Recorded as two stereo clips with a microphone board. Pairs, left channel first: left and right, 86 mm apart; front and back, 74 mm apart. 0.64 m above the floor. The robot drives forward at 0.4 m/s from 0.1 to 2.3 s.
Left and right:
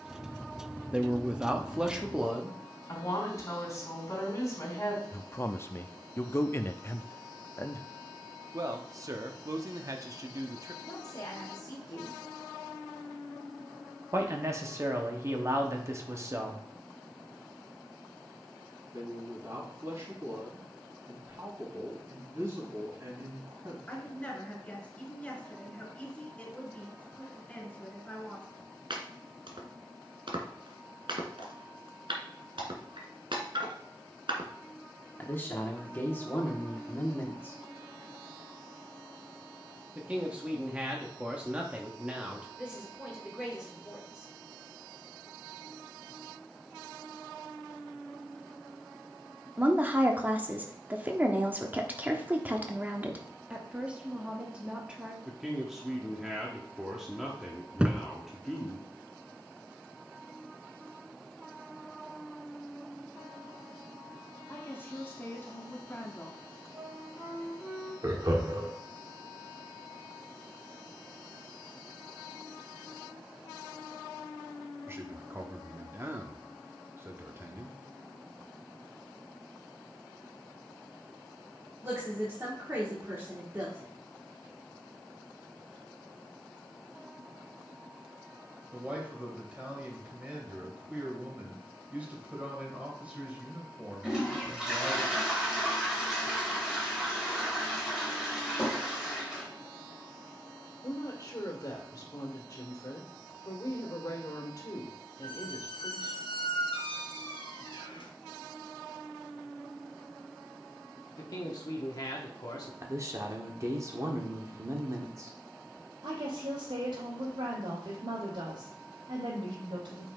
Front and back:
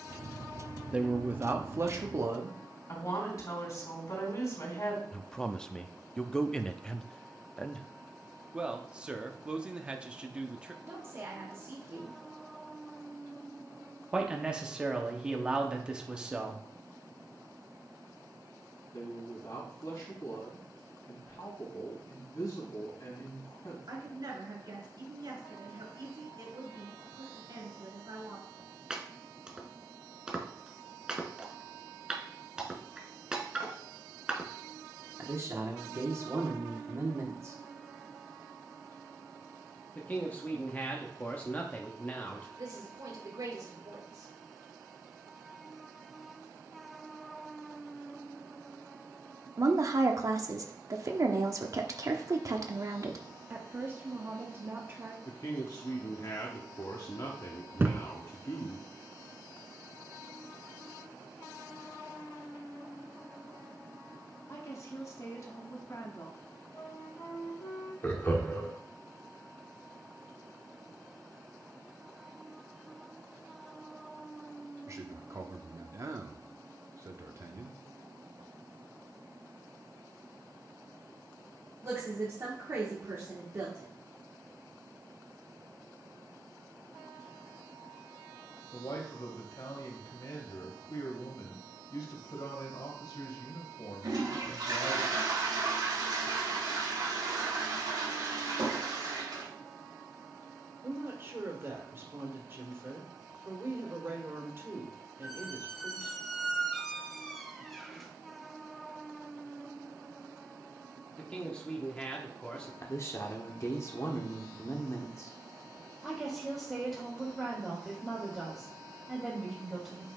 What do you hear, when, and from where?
0.9 s a man speaking: 140° right, 0.7 m; by 2.6 s 170° right, 1.0 m
2.9 s a woman speaking: 40° left, 3.5 m
5.1 s a man speaking: 70° left, 0.5 m
8.5 s a man speaking: 110° right, 0.8 m
10.8 s a woman speaking: 130° left, 1.8 m
14.1 s a man speaking: 110° right, 1.2 m
18.9 s a man speaking: 35° right, 3.5 m
23.9 s a woman speaking: 165° left, 4.5 m
28.9 s chopping: 100° right, 1.4 m
35.2 s a man speaking: 150° left, 1.5 m
40.0 s a man speaking: 35° right, 0.9 m
42.6 s a woman speaking: 170° right, 2.5 m
49.6 s a woman speaking: 155° right, 1.0 m
53.5 s a woman speaking: 155° right, 1.1 m
55.2 s a man speaking: 5° right, 1.1 m
57.8 s a thud: 155° right, 0.6 m
64.5 s a woman speaking: 30° left, 1.1 m
66.5 s a flute: 20° right, 3.5 m
68.0 s laughter: 55° right, 1.4 m
74.9 s a man speaking: 145° right, 0.9 m
81.8 s a woman speaking: 145° right, 1.8 m
88.7 s a man speaking: 20° right, 2.5 m
94.0 s a toilet flushing: 170° right, 4 m
100.8 s a woman speaking: 130° left, 1.9 m
105.2 s a squeak: 90° left, 1.8 m
111.2 s a man speaking: 70° left, 1.3 m
112.8 s a man speaking: 45° right, 1.3 m
116.0 s a woman speaking: 95° right, 3 m